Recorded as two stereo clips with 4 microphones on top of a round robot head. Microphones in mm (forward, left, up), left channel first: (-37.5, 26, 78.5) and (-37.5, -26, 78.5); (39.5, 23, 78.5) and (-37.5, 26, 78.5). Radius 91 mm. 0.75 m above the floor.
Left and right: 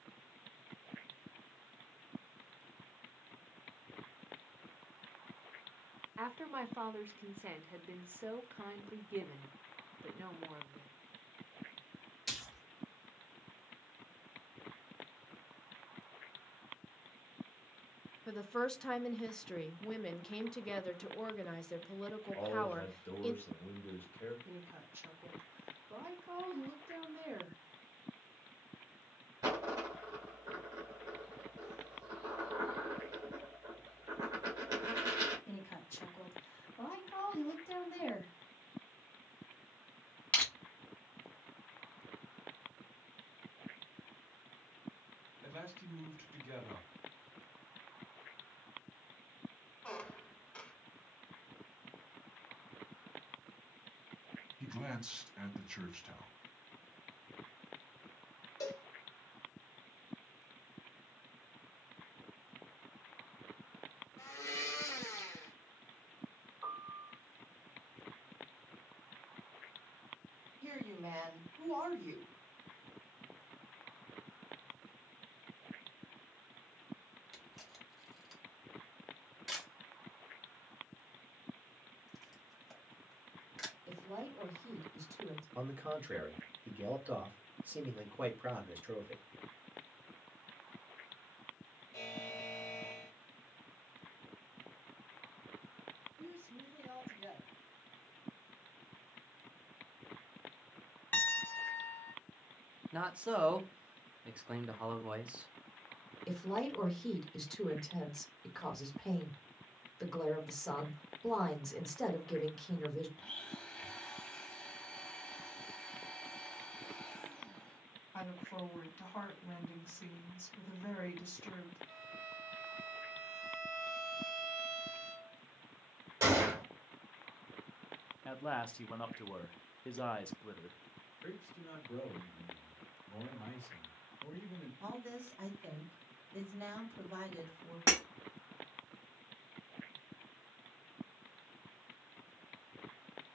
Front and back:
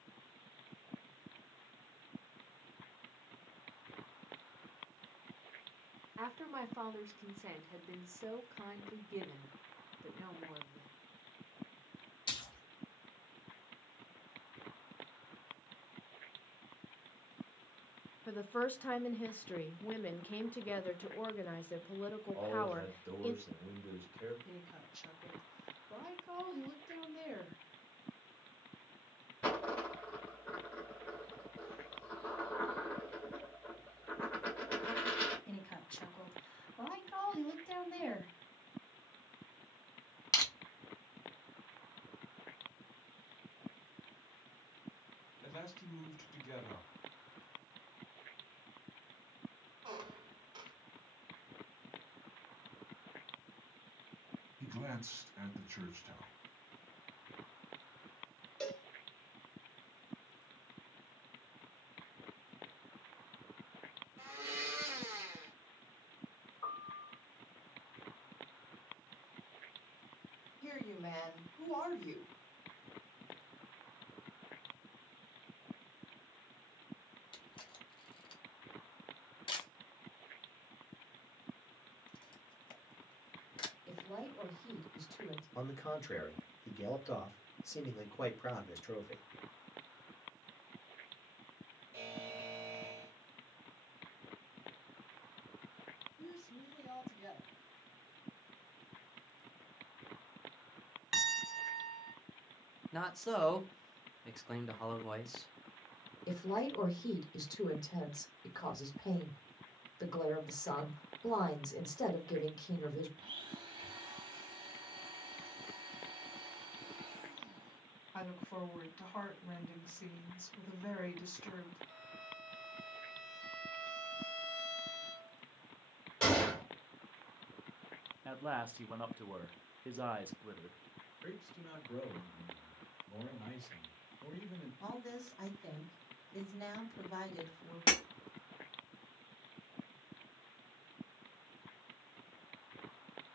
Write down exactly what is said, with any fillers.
After my father's consent had been so kindly given, but no more of it. For the first time in history, women came together to organize their political All power. Had doors in- and windows carefully. Endicott chuckled. By golly, look down there. Endicott chuckled. By golly, look down there. At last he moved to get up. He glanced at the church tower. Here, you man. Who are you? If light or heat is too intense. On the contrary, he galloped off, seemingly quite proud of his trophy. Here's smoothly all together. Not so, exclaimed a hollow voice. If light or heat is too intense, it causes pain. The glare of the sun blinds instead of giving keener vision. I look forward to heart-rending scenes with a very disturbed... At last he went up to her. His eyes glittered. Grapes do not grow in Greenland, nor in Iceland, nor even in... All this, I think, is now provided for...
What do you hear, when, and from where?
6.2 s a woman speaking: 135° right, 0.6 m
12.3 s a splash: straight ahead, 0.7 m
18.3 s a woman speaking: 30° left, 0.5 m
22.3 s a man speaking: 125° left, 1.2 m
24.4 s a woman speaking: 105° right, 0.8 m
29.4 s a dropped coin: 80° right, 1.6 m
35.5 s a woman speaking: 65° left, 1.4 m
40.3 s crushing: 30° left, 1.4 m
45.4 s a man speaking: 45° right, 2.0 m
49.8 s a squeak: 160° left, 0.6 m
54.6 s a man speaking: 155° right, 1.0 m
58.6 s a cowbell: 75° left, 0.7 m
64.2 s a blender: 120° left, 0.9 m
66.6 s a piano: 25° right, 1.4 m
70.6 s a woman speaking: 50° right, 1.8 m
77.3 s a camera shutter: straight ahead, 0.8 m
83.9 s a woman speaking: 95° right, 1.5 m
85.5 s a man speaking: 40° right, 1.0 m
91.9 s a buzzer: 120° left, 1.0 m
96.2 s a woman speaking: 50° right, 2 m
101.1 s a piano: 95° left, 1.2 m
102.9 s a man speaking: 85° right, 0.6 m
106.3 s a woman speaking: 10° left, 1.1 m
113.2 s a blender: 160° left, 0.7 m
118.1 s a woman speaking: 60° left, 1.6 m
121.9 s a violin: 90° right, 1.3 m
126.2 s a gunshot: 80° right, 1.6 m
128.2 s a man speaking: 130° left, 0.5 m
131.2 s a man speaking: 75° left, 1.2 m
134.8 s a woman speaking: 45° right, 1.9 m
137.9 s breaking glass: 35° right, 0.8 m